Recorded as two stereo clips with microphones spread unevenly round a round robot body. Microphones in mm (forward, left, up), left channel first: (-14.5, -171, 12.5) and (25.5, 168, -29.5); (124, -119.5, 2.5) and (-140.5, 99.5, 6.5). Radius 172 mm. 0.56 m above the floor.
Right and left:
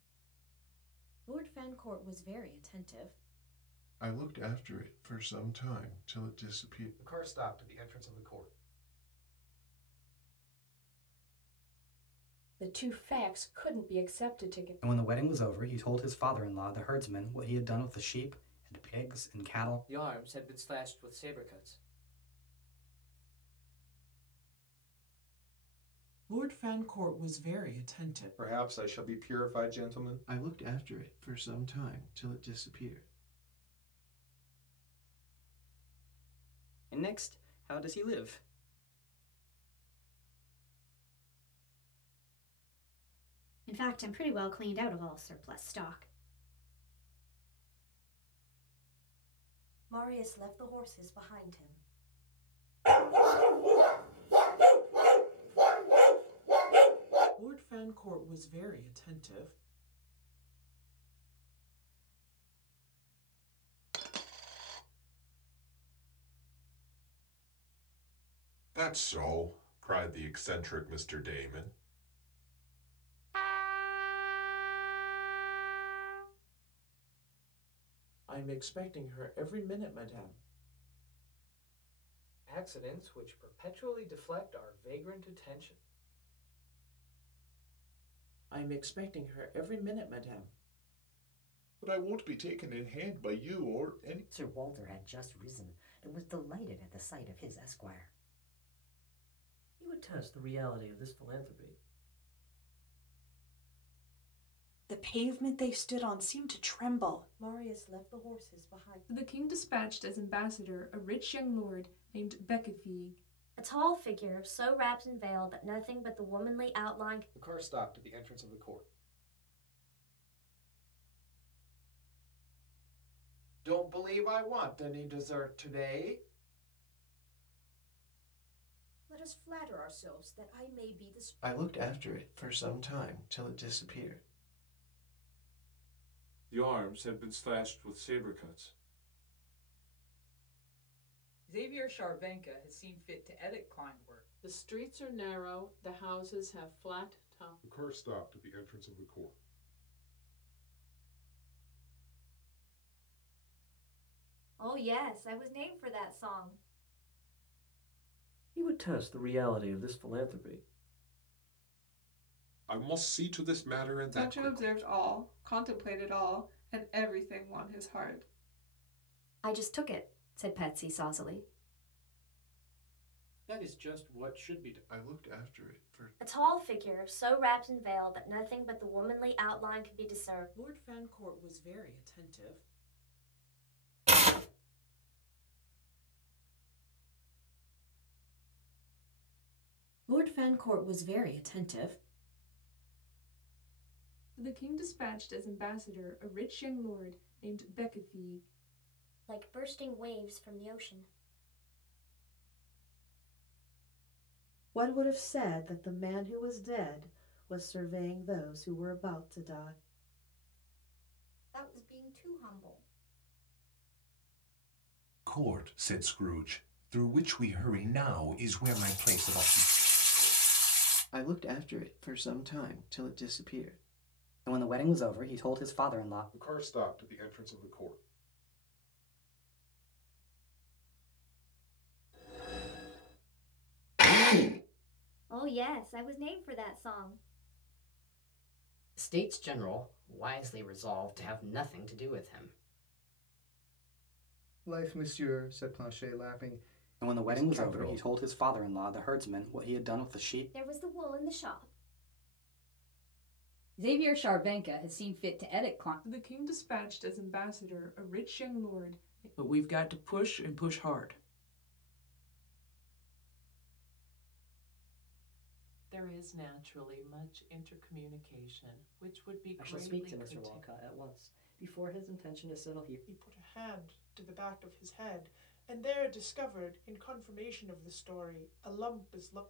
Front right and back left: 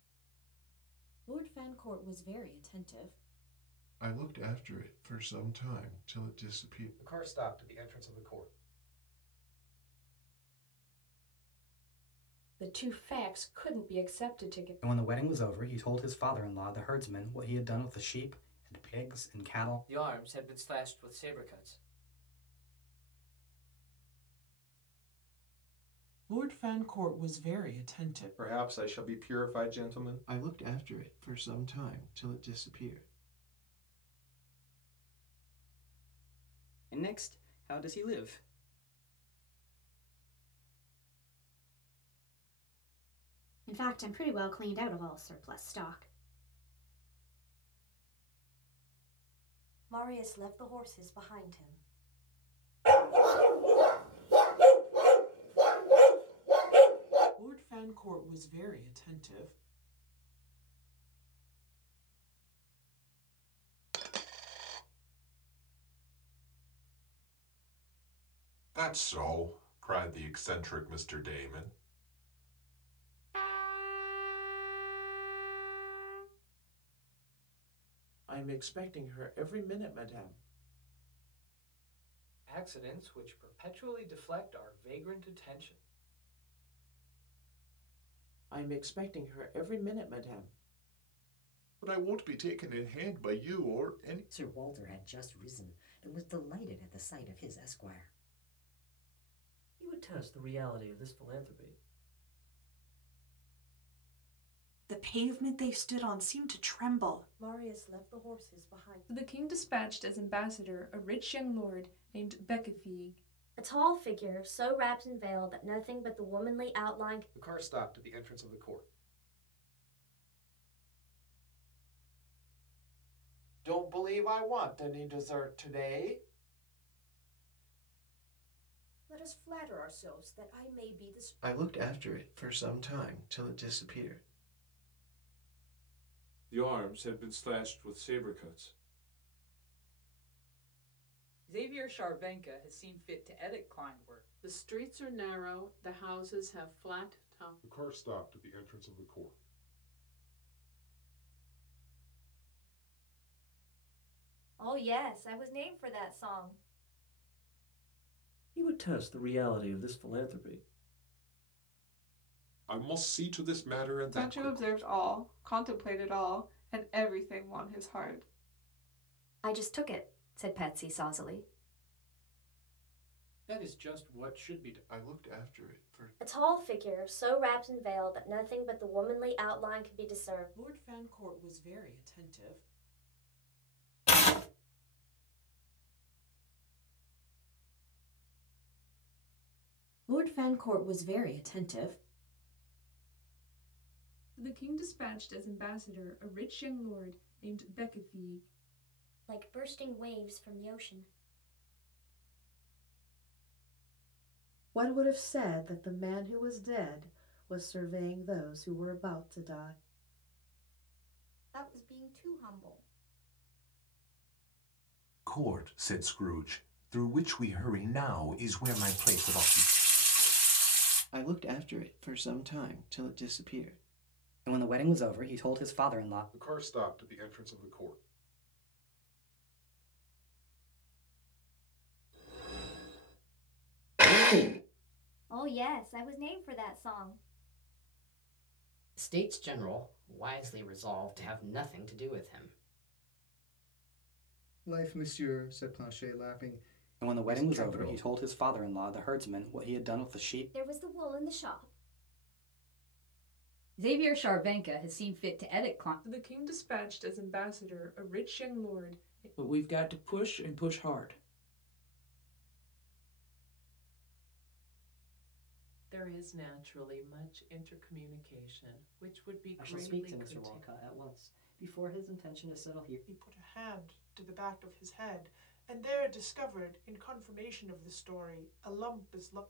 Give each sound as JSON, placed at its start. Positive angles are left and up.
{"t": 1.3, "sound": "a woman speaking", "azimuth_deg": 15, "distance_m": 0.8}
{"t": 4.0, "sound": "a man speaking", "azimuth_deg": -155, "distance_m": 2.5}
{"t": 7.0, "sound": "a man speaking", "azimuth_deg": 130, "distance_m": 2.5}
{"t": 12.6, "sound": "a woman speaking", "azimuth_deg": 140, "distance_m": 2.5}
{"t": 14.8, "sound": "a man speaking", "azimuth_deg": -75, "distance_m": 0.9}
{"t": 19.9, "sound": "a man speaking", "azimuth_deg": 160, "distance_m": 1.5}
{"t": 26.3, "sound": "a woman speaking", "azimuth_deg": 150, "distance_m": 3.0}
{"t": 28.4, "sound": "a man speaking", "azimuth_deg": 65, "distance_m": 1.2}
{"t": 30.3, "sound": "a man speaking", "azimuth_deg": 145, "distance_m": 3.0}
{"t": 36.9, "sound": "a man speaking", "azimuth_deg": -80, "distance_m": 0.6}
{"t": 43.7, "sound": "a woman speaking", "azimuth_deg": -100, "distance_m": 1.0}
{"t": 49.9, "sound": "a woman speaking", "azimuth_deg": 150, "distance_m": 2.5}
{"t": 52.9, "sound": "a dog barking", "azimuth_deg": 135, "distance_m": 2.0}
{"t": 57.4, "sound": "a woman speaking", "azimuth_deg": 120, "distance_m": 2.0}
{"t": 63.9, "sound": "a dropped coin", "azimuth_deg": 135, "distance_m": 0.6}
{"t": 68.8, "sound": "a man speaking", "azimuth_deg": 140, "distance_m": 2.5}
{"t": 73.3, "sound": "a trumpet", "azimuth_deg": 70, "distance_m": 0.6}
{"t": 78.3, "sound": "a woman speaking", "azimuth_deg": -175, "distance_m": 1.7}
{"t": 82.5, "sound": "a man speaking", "azimuth_deg": 180, "distance_m": 2.0}
{"t": 88.5, "sound": "a woman speaking", "azimuth_deg": 65, "distance_m": 0.7}
{"t": 91.8, "sound": "a man speaking", "azimuth_deg": 145, "distance_m": 1.0}
{"t": 94.3, "sound": "a man speaking", "azimuth_deg": 0, "distance_m": 0.8}
{"t": 99.8, "sound": "a man speaking", "azimuth_deg": 100, "distance_m": 2.0}
{"t": 104.9, "sound": "a woman speaking", "azimuth_deg": -175, "distance_m": 1.4}
{"t": 107.4, "sound": "a woman speaking", "azimuth_deg": -170, "distance_m": 2.0}
{"t": 109.1, "sound": "a woman speaking", "azimuth_deg": -130, "distance_m": 1.2}
{"t": 113.6, "sound": "a woman speaking", "azimuth_deg": 85, "distance_m": 1.2}
{"t": 117.3, "sound": "a man speaking", "azimuth_deg": 150, "distance_m": 1.1}
{"t": 123.7, "sound": "a woman speaking", "azimuth_deg": 145, "distance_m": 2.5}
{"t": 129.1, "sound": "a woman speaking", "azimuth_deg": 110, "distance_m": 1.7}
{"t": 131.4, "sound": "a man speaking", "azimuth_deg": -170, "distance_m": 2.0}
{"t": 136.5, "sound": "a man speaking", "azimuth_deg": 95, "distance_m": 1.3}
{"t": 141.5, "sound": "a woman speaking", "azimuth_deg": -165, "distance_m": 1.6}
{"t": 144.4, "sound": "a woman speaking", "azimuth_deg": -170, "distance_m": 1.7}
{"t": 147.6, "sound": "a man speaking", "azimuth_deg": -75, "distance_m": 1.0}
{"t": 154.6, "sound": "a woman speaking", "azimuth_deg": 125, "distance_m": 1.6}
{"t": 158.6, "sound": "a man speaking", "azimuth_deg": 10, "distance_m": 0.6}
{"t": 162.7, "sound": "a man speaking", "azimuth_deg": 110, "distance_m": 1.1}
{"t": 164.1, "sound": "a woman speaking", "azimuth_deg": 55, "distance_m": 1.1}
{"t": 169.4, "sound": "a woman speaking", "azimuth_deg": -125, "distance_m": 1.2}
{"t": 173.5, "sound": "a man speaking", "azimuth_deg": 120, "distance_m": 1.3}
{"t": 174.9, "sound": "a man speaking", "azimuth_deg": 120, "distance_m": 1.8}
{"t": 176.2, "sound": "a woman speaking", "azimuth_deg": 100, "distance_m": 1.7}
{"t": 180.6, "sound": "a woman speaking", "azimuth_deg": -160, "distance_m": 2.5}
{"t": 184.1, "sound": "tearing paper", "azimuth_deg": 25, "distance_m": 0.6}
{"t": 190.1, "sound": "a woman speaking", "azimuth_deg": 60, "distance_m": 1.1}
{"t": 194.4, "sound": "a woman speaking", "azimuth_deg": -80, "distance_m": 1.4}
{"t": 199.3, "sound": "a woman speaking", "azimuth_deg": 160, "distance_m": 2.5}
{"t": 204.8, "sound": "a woman speaking", "azimuth_deg": -160, "distance_m": 1.0}
{"t": 211.5, "sound": "a woman speaking", "azimuth_deg": -170, "distance_m": 2.0}
{"t": 215.3, "sound": "a man speaking", "azimuth_deg": 40, "distance_m": 0.8}
{"t": 218.7, "sound": "a running tap", "azimuth_deg": 180, "distance_m": 1.0}
{"t": 221.1, "sound": "a man speaking", "azimuth_deg": -175, "distance_m": 0.6}
{"t": 224.5, "sound": "a man speaking", "azimuth_deg": 180, "distance_m": 0.6}
{"t": 226.3, "sound": "a man speaking", "azimuth_deg": -165, "distance_m": 1.8}
{"t": 232.1, "sound": "a whoosh", "azimuth_deg": -155, "distance_m": 2.0}
{"t": 234.0, "sound": "a drill", "azimuth_deg": -135, "distance_m": 0.8}
{"t": 235.3, "sound": "a woman speaking", "azimuth_deg": -30, "distance_m": 0.7}
{"t": 239.0, "sound": "a man speaking", "azimuth_deg": -145, "distance_m": 1.7}
{"t": 244.7, "sound": "a man speaking", "azimuth_deg": 10, "distance_m": 0.7}
{"t": 247.0, "sound": "a man speaking", "azimuth_deg": 100, "distance_m": 0.6}
{"t": 250.5, "sound": "a woman speaking", "azimuth_deg": 170, "distance_m": 1.4}
{"t": 253.8, "sound": "a woman speaking", "azimuth_deg": 135, "distance_m": 0.8}
{"t": 256.0, "sound": "a woman speaking", "azimuth_deg": -160, "distance_m": 2.0}
{"t": 259.4, "sound": "a woman speaking", "azimuth_deg": -95, "distance_m": 0.7}
{"t": 265.9, "sound": "a woman speaking", "azimuth_deg": 110, "distance_m": 1.6}
{"t": 269.6, "sound": "a man speaking", "azimuth_deg": 135, "distance_m": 1.3}
{"t": 273.1, "sound": "a woman speaking", "azimuth_deg": -175, "distance_m": 2.0}